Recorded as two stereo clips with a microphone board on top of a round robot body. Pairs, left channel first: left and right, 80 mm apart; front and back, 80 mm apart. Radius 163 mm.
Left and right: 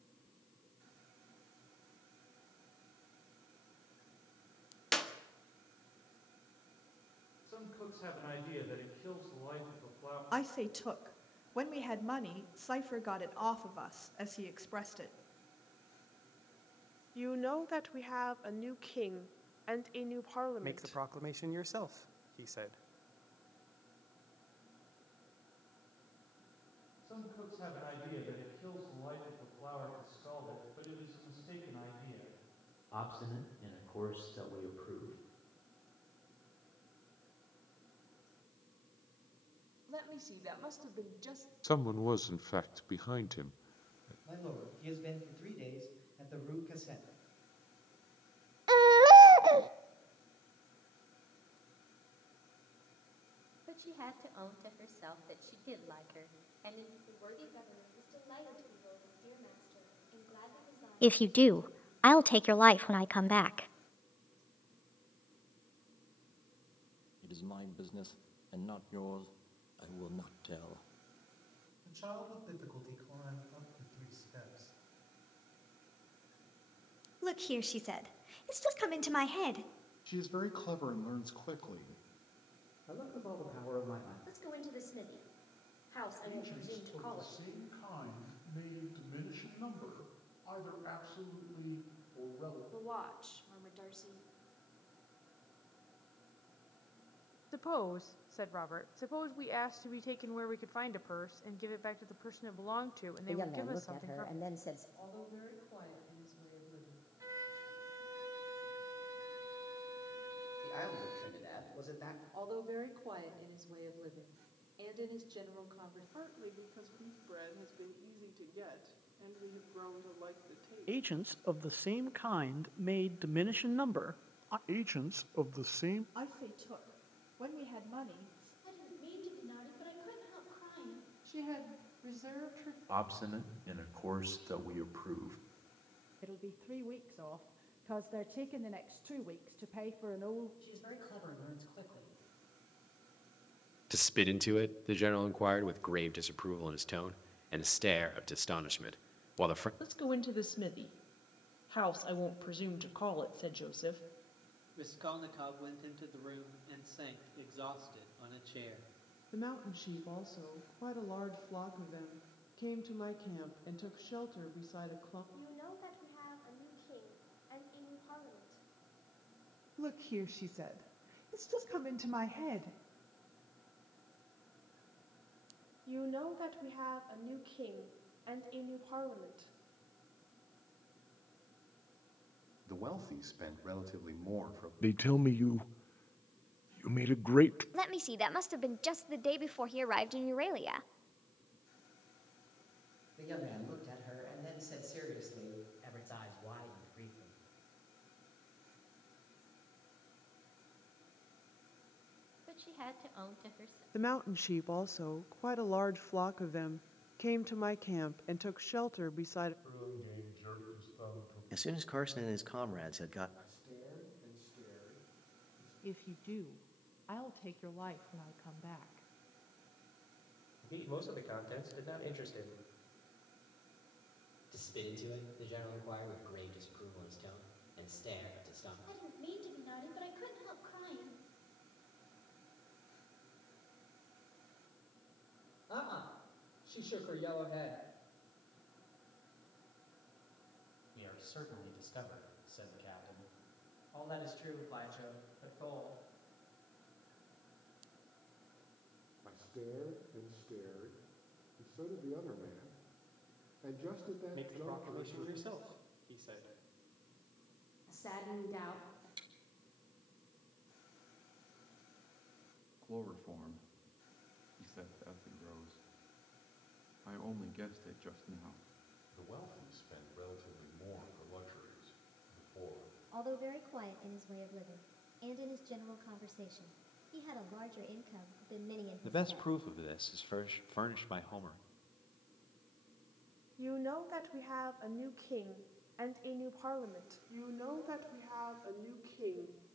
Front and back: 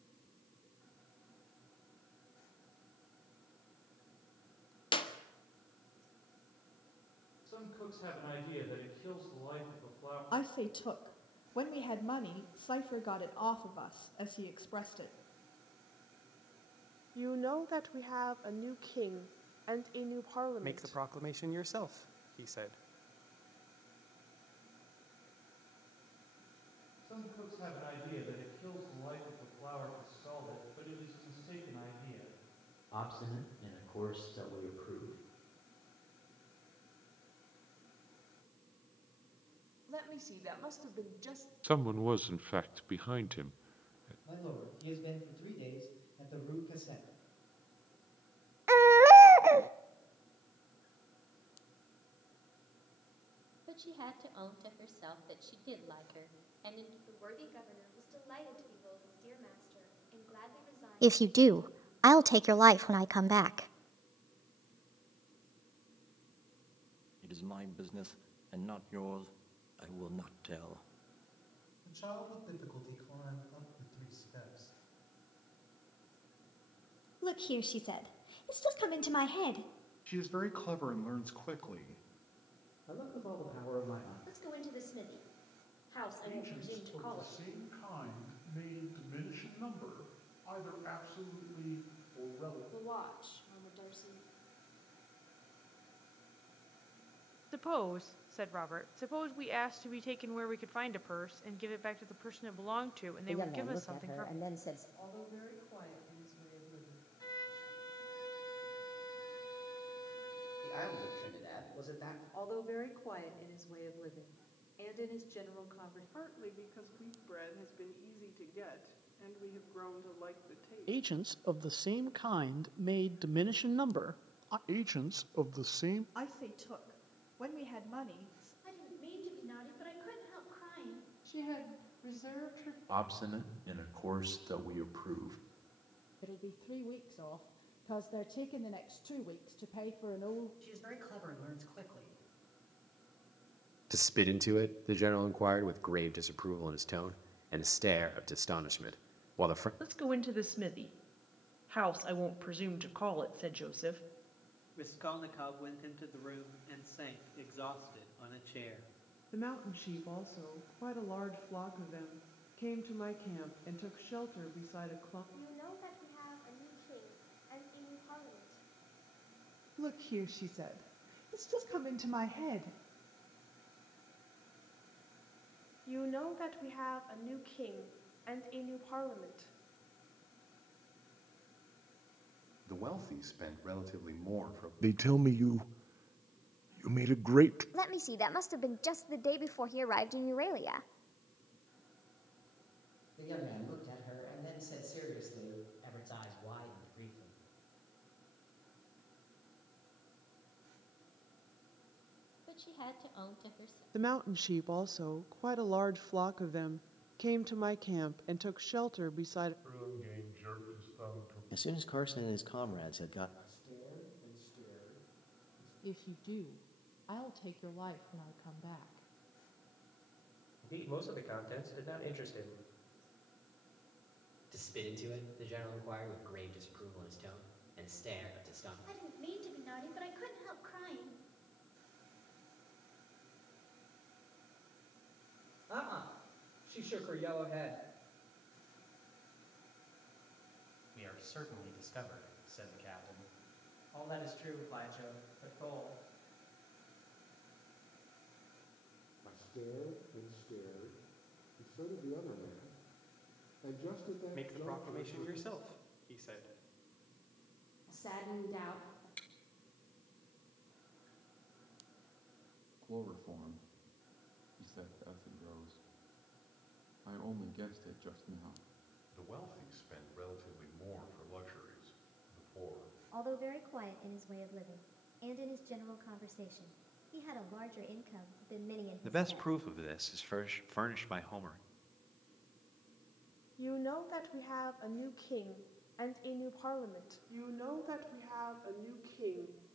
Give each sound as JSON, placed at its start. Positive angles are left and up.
{"t": 4.9, "sound": "a clap", "azimuth_deg": 5, "distance_m": 1.5}
{"t": 7.5, "sound": "a man speaking", "azimuth_deg": 30, "distance_m": 5.5}
{"t": 10.3, "sound": "a woman speaking", "azimuth_deg": 0, "distance_m": 1.6}
{"t": 17.1, "sound": "a woman speaking", "azimuth_deg": -175, "distance_m": 0.9}
{"t": 20.6, "sound": "a man speaking", "azimuth_deg": -135, "distance_m": 0.8}
{"t": 27.0, "sound": "a man speaking", "azimuth_deg": 35, "distance_m": 6.5}
{"t": 32.9, "sound": "a man speaking", "azimuth_deg": 30, "distance_m": 4.0}
{"t": 39.9, "sound": "a woman speaking", "azimuth_deg": -130, "distance_m": 3.5}
{"t": 41.6, "sound": "a man speaking", "azimuth_deg": 115, "distance_m": 0.6}
{"t": 44.2, "sound": "a man speaking", "azimuth_deg": 10, "distance_m": 6.0}
{"t": 48.7, "sound": "a baby crying", "azimuth_deg": -120, "distance_m": 0.5}
{"t": 53.7, "sound": "a woman speaking", "azimuth_deg": -145, "distance_m": 2.5}
{"t": 57.1, "sound": "a woman speaking", "azimuth_deg": 85, "distance_m": 5.0}
{"t": 61.0, "sound": "a woman speaking", "azimuth_deg": 155, "distance_m": 0.6}
{"t": 67.2, "sound": "a man speaking", "azimuth_deg": 105, "distance_m": 1.1}
{"t": 71.8, "sound": "a man speaking", "azimuth_deg": -35, "distance_m": 6.5}
{"t": 77.2, "sound": "a woman speaking", "azimuth_deg": 0, "distance_m": 1.7}
{"t": 80.1, "sound": "a man speaking", "azimuth_deg": 75, "distance_m": 2.0}
{"t": 82.9, "sound": "a man speaking", "azimuth_deg": 35, "distance_m": 3.5}
{"t": 84.3, "sound": "a woman speaking", "azimuth_deg": 40, "distance_m": 4.5}
{"t": 86.2, "sound": "a man speaking", "azimuth_deg": 55, "distance_m": 6.5}
{"t": 92.7, "sound": "a woman speaking", "azimuth_deg": 5, "distance_m": 3.5}
{"t": 97.5, "sound": "a woman speaking", "azimuth_deg": 95, "distance_m": 1.0}
{"t": 103.3, "sound": "a woman speaking", "azimuth_deg": 45, "distance_m": 1.4}
{"t": 105.0, "sound": "a woman speaking", "azimuth_deg": 50, "distance_m": 7.5}
{"t": 107.2, "sound": "a violin", "azimuth_deg": -40, "distance_m": 1.8}
{"t": 110.6, "sound": "a man speaking", "azimuth_deg": 40, "distance_m": 6.5}
{"t": 112.3, "sound": "a woman speaking", "azimuth_deg": -60, "distance_m": 3.0}
{"t": 116.1, "sound": "a woman speaking", "azimuth_deg": -60, "distance_m": 3.0}
{"t": 120.9, "sound": "a man speaking", "azimuth_deg": -155, "distance_m": 0.7}
{"t": 124.7, "sound": "a man speaking", "azimuth_deg": -145, "distance_m": 0.6}
{"t": 126.2, "sound": "a woman speaking", "azimuth_deg": -95, "distance_m": 1.8}
{"t": 128.6, "sound": "a woman speaking", "azimuth_deg": 75, "distance_m": 6.0}
{"t": 131.2, "sound": "a woman speaking", "azimuth_deg": -40, "distance_m": 4.0}
{"t": 132.9, "sound": "a man speaking", "azimuth_deg": -140, "distance_m": 2.5}
{"t": 136.2, "sound": "a woman speaking", "azimuth_deg": -20, "distance_m": 1.1}
{"t": 140.6, "sound": "a man speaking", "azimuth_deg": 85, "distance_m": 8.0}
{"t": 143.9, "sound": "a man speaking", "azimuth_deg": 180, "distance_m": 1.0}
{"t": 149.8, "sound": "a woman speaking", "azimuth_deg": 105, "distance_m": 1.7}
{"t": 154.8, "sound": "a man speaking", "azimuth_deg": -60, "distance_m": 2.5}
{"t": 159.3, "sound": "a woman speaking", "azimuth_deg": 60, "distance_m": 2.5}
{"t": 165.3, "sound": "a woman speaking", "azimuth_deg": 50, "distance_m": 3.5}
{"t": 169.8, "sound": "a woman speaking", "azimuth_deg": -140, "distance_m": 1.1}
{"t": 175.9, "sound": "a woman speaking", "azimuth_deg": -75, "distance_m": 3.5}
{"t": 182.7, "sound": "a man speaking", "azimuth_deg": -135, "distance_m": 2.5}
{"t": 184.8, "sound": "a man speaking", "azimuth_deg": 145, "distance_m": 0.6}
{"t": 187.7, "sound": "a woman speaking", "azimuth_deg": -10, "distance_m": 0.7}
{"t": 193.2, "sound": "a woman speaking", "azimuth_deg": -5, "distance_m": 9.0}
{"t": 195.8, "sound": "a man speaking", "azimuth_deg": 25, "distance_m": 6.5}
{"t": 202.5, "sound": "a woman speaking", "azimuth_deg": -20, "distance_m": 2.5}
{"t": 203.9, "sound": "a woman speaking", "azimuth_deg": 145, "distance_m": 0.5}
{"t": 209.6, "sound": "a man speaking", "azimuth_deg": 105, "distance_m": 6.0}
{"t": 211.5, "sound": "a man speaking", "azimuth_deg": -5, "distance_m": 1.0}
{"t": 213.4, "sound": "a man speaking", "azimuth_deg": -15, "distance_m": 9.5}
{"t": 215.8, "sound": "a woman speaking", "azimuth_deg": 25, "distance_m": 1.2}
{"t": 220.6, "sound": "a man speaking", "azimuth_deg": 50, "distance_m": 4.5}
{"t": 224.5, "sound": "a man speaking", "azimuth_deg": 100, "distance_m": 5.0}
{"t": 228.9, "sound": "a woman speaking", "azimuth_deg": 85, "distance_m": 6.5}
{"t": 235.7, "sound": "a woman speaking", "azimuth_deg": 110, "distance_m": 5.0}
{"t": 240.9, "sound": "a man speaking", "azimuth_deg": 80, "distance_m": 6.5}
{"t": 243.9, "sound": "a man speaking", "azimuth_deg": 50, "distance_m": 7.5}
{"t": 249.2, "sound": "a man speaking", "azimuth_deg": -15, "distance_m": 3.0}
{"t": 254.3, "sound": "a man speaking", "azimuth_deg": -75, "distance_m": 3.0}
{"t": 257.9, "sound": "a woman speaking", "azimuth_deg": 40, "distance_m": 3.0}
{"t": 259.2, "sound": "chewing", "azimuth_deg": -70, "distance_m": 2.5}
{"t": 262.8, "sound": "a man speaking", "azimuth_deg": -165, "distance_m": 2.5}
{"t": 269.1, "sound": "a man speaking", "azimuth_deg": 80, "distance_m": 5.5}
{"t": 273.1, "sound": "a woman speaking", "azimuth_deg": -120, "distance_m": 2.5}
{"t": 279.0, "sound": "a man speaking", "azimuth_deg": 90, "distance_m": 1.1}
{"t": 283.6, "sound": "a woman speaking", "azimuth_deg": -40, "distance_m": 2.0}
{"t": 287.3, "sound": "a woman speaking", "azimuth_deg": -130, "distance_m": 4.0}